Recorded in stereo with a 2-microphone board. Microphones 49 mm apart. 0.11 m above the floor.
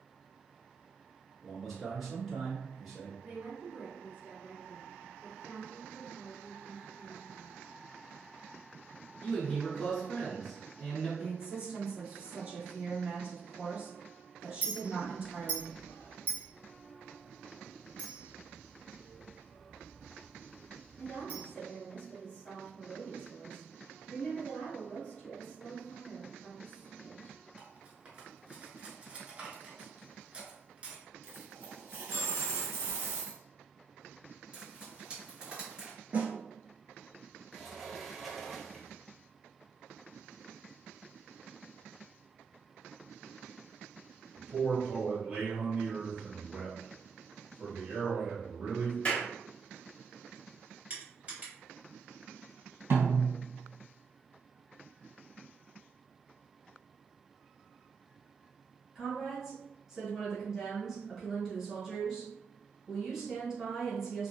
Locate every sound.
1.4 s a man speaking: centre (ahead or behind), 1.1 m
3.2 s a woman speaking: 40° right (ahead or behind), 1.6 m
9.2 s a man speaking: 15° left (ahead or behind), 1.3 m
11.2 s a woman speaking: 35° right (ahead or behind), 1.3 m
14.6 s a clink: 30° left (ahead or behind), 1.2 m
21.0 s a woman speaking: 30° left (ahead or behind), 1.6 m
27.6 s cutlery clinking: 25° right (ahead or behind), 0.8 m
31.2 s a dropped coin: 60° right (ahead or behind), 1.3 m
34.5 s frying: 25° right (ahead or behind), 1.7 m
36.1 s a snare drum: 40° right (ahead or behind), 0.5 m
37.5 s a sliding door: 5° right (ahead or behind), 0.6 m
44.4 s a man speaking: 40° right (ahead or behind), 1.8 m
49.0 s a clap: 25° left (ahead or behind), 1.4 m
50.9 s crushing: 30° right (ahead or behind), 2.0 m
52.9 s a snare drum: 60° right (ahead or behind), 1.6 m
59.0 s a woman speaking: 10° right (ahead or behind), 1.3 m